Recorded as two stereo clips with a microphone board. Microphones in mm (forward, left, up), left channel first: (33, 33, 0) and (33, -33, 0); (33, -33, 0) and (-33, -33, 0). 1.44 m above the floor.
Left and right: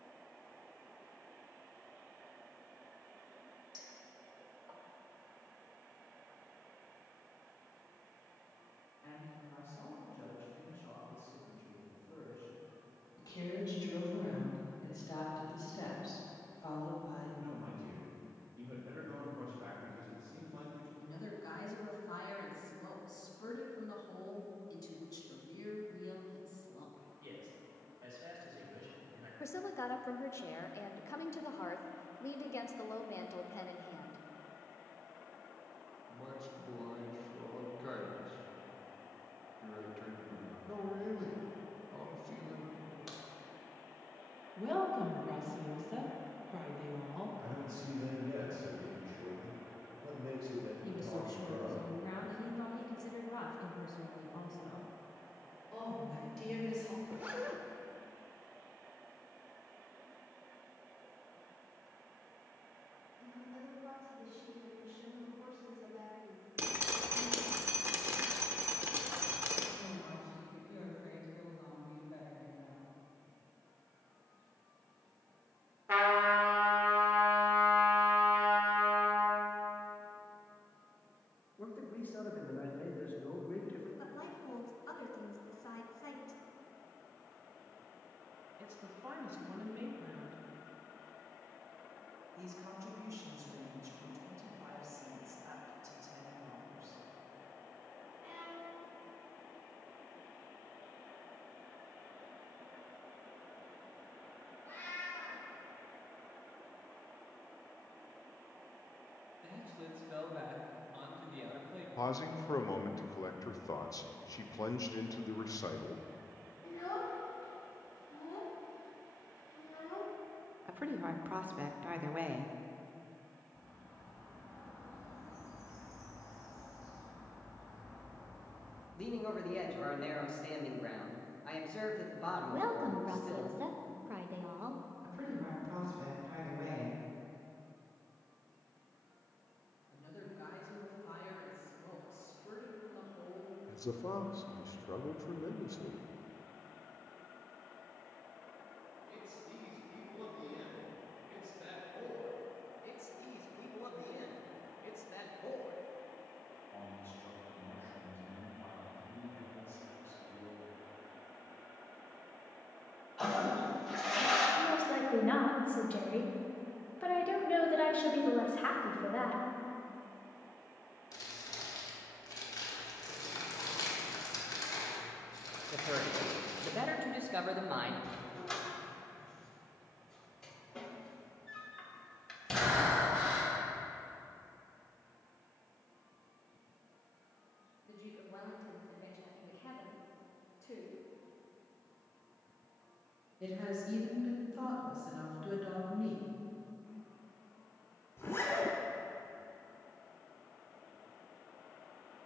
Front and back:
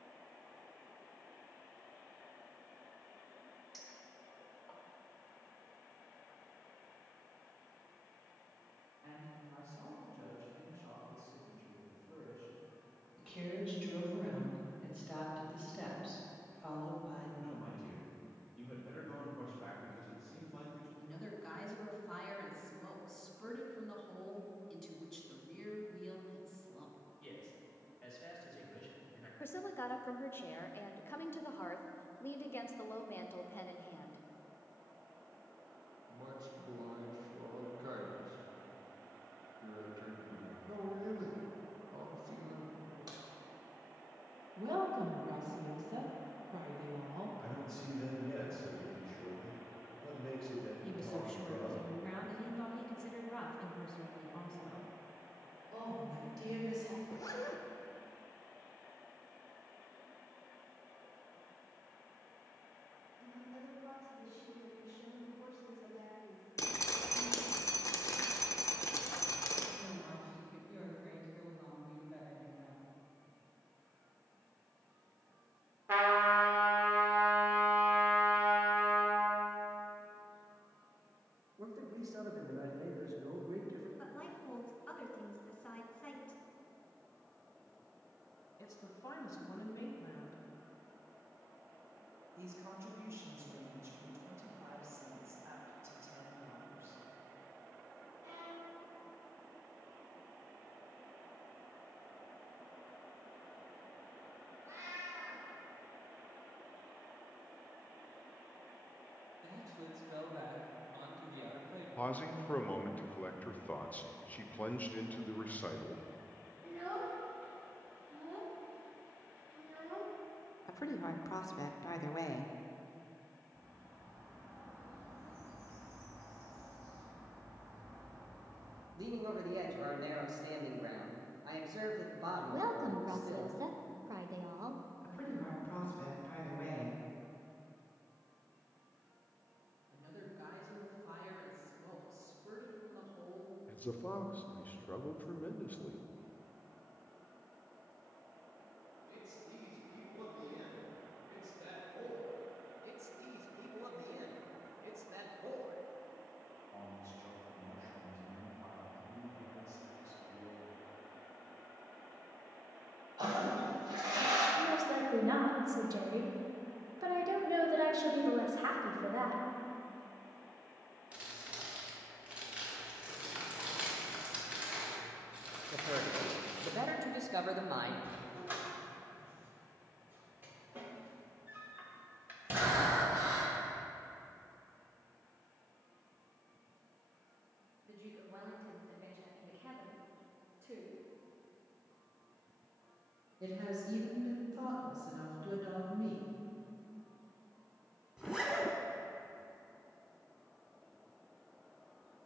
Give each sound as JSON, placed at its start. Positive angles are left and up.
{"t": 3.7, "sound": "a clink", "azimuth_deg": -90, "distance_m": 2.0}
{"t": 9.0, "sound": "a man speaking", "azimuth_deg": 145, "distance_m": 3.0}
{"t": 13.2, "sound": "a woman speaking", "azimuth_deg": 100, "distance_m": 2.0}
{"t": 17.4, "sound": "a man speaking", "azimuth_deg": -95, "distance_m": 1.6}
{"t": 21.0, "sound": "a woman speaking", "azimuth_deg": 90, "distance_m": 1.9}
{"t": 27.2, "sound": "a man speaking", "azimuth_deg": -75, "distance_m": 2.5}
{"t": 29.4, "sound": "a woman speaking", "azimuth_deg": 50, "distance_m": 0.6}
{"t": 36.1, "sound": "a man speaking", "azimuth_deg": 180, "distance_m": 1.5}
{"t": 43.1, "sound": "a crack", "azimuth_deg": -175, "distance_m": 1.5}
{"t": 44.6, "sound": "a woman speaking", "azimuth_deg": -175, "distance_m": 1.4}
{"t": 47.4, "sound": "a man speaking", "azimuth_deg": -80, "distance_m": 2.5}
{"t": 50.8, "sound": "a woman speaking", "azimuth_deg": 80, "distance_m": 1.4}
{"t": 55.7, "sound": "a woman speaking", "azimuth_deg": 175, "distance_m": 3.5}
{"t": 57.0, "sound": "a zipper", "azimuth_deg": -25, "distance_m": 0.7}
{"t": 63.2, "sound": "a woman speaking", "azimuth_deg": -140, "distance_m": 2.5}
{"t": 66.6, "sound": "dripping", "azimuth_deg": -40, "distance_m": 0.7}
{"t": 69.8, "sound": "a woman speaking", "azimuth_deg": 110, "distance_m": 2.5}
{"t": 75.9, "sound": "a trumpet", "azimuth_deg": -135, "distance_m": 1.6}
{"t": 81.6, "sound": "a man speaking", "azimuth_deg": 150, "distance_m": 1.2}
{"t": 84.0, "sound": "a woman speaking", "azimuth_deg": 70, "distance_m": 1.2}
{"t": 88.6, "sound": "a woman speaking", "azimuth_deg": -40, "distance_m": 1.2}
{"t": 92.4, "sound": "a woman speaking", "azimuth_deg": -130, "distance_m": 1.6}
{"t": 98.2, "sound": "a violin", "azimuth_deg": -150, "distance_m": 3.0}
{"t": 104.6, "sound": "a cat meowing", "azimuth_deg": 145, "distance_m": 2.5}
{"t": 109.4, "sound": "a man speaking", "azimuth_deg": -155, "distance_m": 1.6}
{"t": 112.0, "sound": "a man speaking", "azimuth_deg": 65, "distance_m": 0.6}
{"t": 116.6, "sound": "a child speaking", "azimuth_deg": 110, "distance_m": 1.7}
{"t": 120.7, "sound": "a woman speaking", "azimuth_deg": -30, "distance_m": 0.6}
{"t": 123.5, "sound": "a bird", "azimuth_deg": 135, "distance_m": 3.0}
{"t": 128.9, "sound": "a man speaking", "azimuth_deg": 165, "distance_m": 1.2}
{"t": 132.5, "sound": "a woman speaking", "azimuth_deg": -145, "distance_m": 0.7}
{"t": 135.0, "sound": "a woman speaking", "azimuth_deg": -60, "distance_m": 2.5}
{"t": 139.9, "sound": "a woman speaking", "azimuth_deg": 140, "distance_m": 1.8}
{"t": 143.7, "sound": "a man speaking", "azimuth_deg": 60, "distance_m": 0.6}
{"t": 149.1, "sound": "a man speaking", "azimuth_deg": -165, "distance_m": 3.5}
{"t": 152.8, "sound": "a man speaking", "azimuth_deg": 140, "distance_m": 1.1}
{"t": 156.7, "sound": "a man speaking", "azimuth_deg": 150, "distance_m": 2.5}
{"t": 163.2, "sound": "a toilet flushing", "azimuth_deg": 180, "distance_m": 1.5}
{"t": 164.6, "sound": "a woman speaking", "azimuth_deg": 160, "distance_m": 1.2}
{"t": 171.1, "sound": "crumpling", "azimuth_deg": 110, "distance_m": 1.4}
{"t": 175.7, "sound": "a man speaking", "azimuth_deg": -145, "distance_m": 0.8}
{"t": 178.0, "sound": "a dog barking", "azimuth_deg": 165, "distance_m": 1.2}
{"t": 182.5, "sound": "breathing", "azimuth_deg": -140, "distance_m": 1.8}
{"t": 187.8, "sound": "a woman speaking", "azimuth_deg": 130, "distance_m": 1.1}
{"t": 193.4, "sound": "a woman speaking", "azimuth_deg": -170, "distance_m": 1.3}
{"t": 198.2, "sound": "a zipper", "azimuth_deg": 110, "distance_m": 1.7}